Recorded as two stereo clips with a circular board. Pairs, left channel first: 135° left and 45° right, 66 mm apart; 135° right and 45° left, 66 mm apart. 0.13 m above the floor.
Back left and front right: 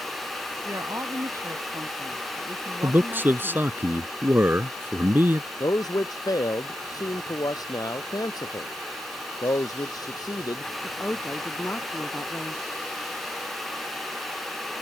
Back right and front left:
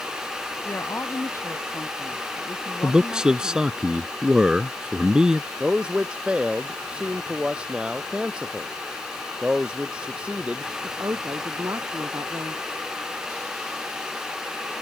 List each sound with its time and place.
0.7 s a woman speaking: 85° right
2.8 s a man speaking: 25° right
5.6 s a man speaking: 120° left
10.8 s a woman speaking: 80° left